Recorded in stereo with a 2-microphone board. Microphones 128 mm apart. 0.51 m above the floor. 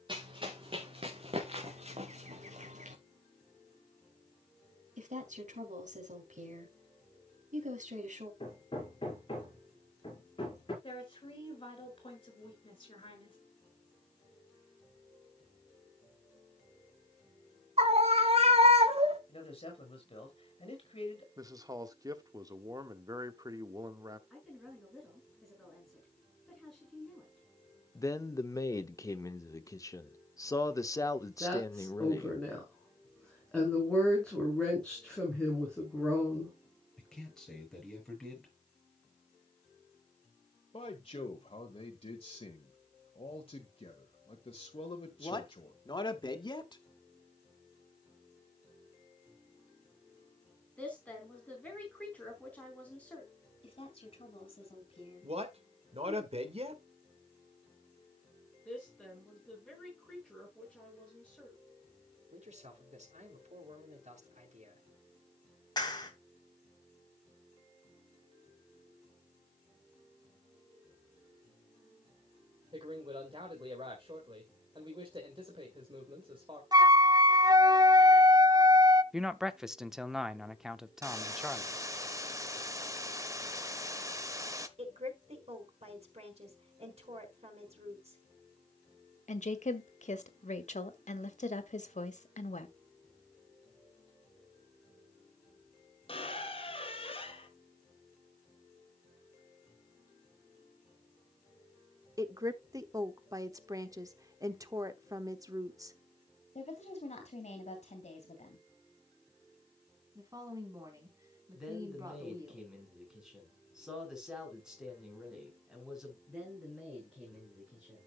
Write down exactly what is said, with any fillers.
If that's your trouble, says old Peter, you go straight ashore. There are three vital points of weakness, Your Highness. Another Zeppelin was built, and it created... Missus Hall's gift was a warm and very pretty woolen wrap. I've been rowing a little, Isabel answered. But how should you know it? Then the maid came into the kitchen, saw the salad That's standing ready. That's over now. And the words were wrenched from him with a groan. I can't say that he ever did. By Jove, how they did sing. All together, like the swell of a church organ. What? Not a bed yet? This, then, was the very creature of which I wasn't certain. If that's your trouble, says old Peter. What? Not a bed yet? This, then, was the very creature of which I wasn't certain. Rid yourself of this I am a poor worm in the dust idea. Pickering will undoubtedly arrive shortly, and we wish to anticipate his movements as far... Do not breakfast until nine on account of Tom and Charlie. It gripped the oak by its branches and tore it from its roots. And Jacob kissed Rachel and lifted up his voice and wept. It gripped the oak by its branches and tore it from its roots. Their visitors were not to remain above ten days with them. The following morning, McLean then the brought maid the wheel. came into the kitchen, saw the salad standing ready, and was a... Then the maid came into the kitchen,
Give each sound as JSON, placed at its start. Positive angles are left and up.
{"t": 0.1, "sound": "running footsteps", "side_deg": -40, "distance_m": 4.0}
{"t": 5.0, "sound": "a woman speaking", "side_deg": -75, "distance_m": 4.5}
{"t": 8.4, "sound": "hammering", "side_deg": 40, "distance_m": 5.0}
{"t": 10.8, "sound": "a woman speaking", "side_deg": 40, "distance_m": 7.0}
{"t": 17.8, "sound": "a scream", "side_deg": -55, "distance_m": 1.8}
{"t": 19.3, "sound": "a man speaking", "side_deg": 45, "distance_m": 6.5}
{"t": 21.4, "sound": "a man speaking", "side_deg": -30, "distance_m": 1.1}
{"t": 24.3, "sound": "a woman speaking", "side_deg": 0, "distance_m": 7.0}
{"t": 27.9, "sound": "a man speaking", "side_deg": 25, "distance_m": 1.0}
{"t": 31.4, "sound": "a woman speaking", "side_deg": 5, "distance_m": 5.5}
{"t": 37.0, "sound": "a man speaking", "side_deg": 5, "distance_m": 9.0}
{"t": 40.7, "sound": "a man speaking", "side_deg": 45, "distance_m": 1.6}
{"t": 45.2, "sound": "a man speaking", "side_deg": 35, "distance_m": 1.6}
{"t": 50.8, "sound": "a woman speaking", "side_deg": 10, "distance_m": 4.0}
{"t": 53.6, "sound": "a woman speaking", "side_deg": 45, "distance_m": 5.5}
{"t": 55.2, "sound": "a man speaking", "side_deg": -55, "distance_m": 2.0}
{"t": 58.6, "sound": "a woman speaking", "side_deg": 10, "distance_m": 8.0}
{"t": 62.3, "sound": "a man speaking", "side_deg": -70, "distance_m": 4.0}
{"t": 65.8, "sound": "a clap", "side_deg": 35, "distance_m": 3.0}
{"t": 72.7, "sound": "a man speaking", "side_deg": -40, "distance_m": 2.5}
{"t": 76.7, "sound": "a flute", "side_deg": -30, "distance_m": 0.6}
{"t": 79.1, "sound": "a man speaking", "side_deg": -5, "distance_m": 0.8}
{"t": 81.0, "sound": "a hiss", "side_deg": -25, "distance_m": 1.1}
{"t": 84.8, "sound": "a woman speaking", "side_deg": -55, "distance_m": 4.0}
{"t": 89.3, "sound": "a woman speaking", "side_deg": 70, "distance_m": 1.7}
{"t": 96.1, "sound": "a squeak", "side_deg": 45, "distance_m": 1.5}
{"t": 102.2, "sound": "a woman speaking", "side_deg": -25, "distance_m": 1.1}
{"t": 106.5, "sound": "a woman speaking", "side_deg": 60, "distance_m": 3.0}
{"t": 110.2, "sound": "a woman speaking", "side_deg": -25, "distance_m": 3.5}
{"t": 111.5, "sound": "a man speaking", "side_deg": -5, "distance_m": 6.0}
{"t": 116.3, "sound": "a man speaking", "side_deg": 5, "distance_m": 7.0}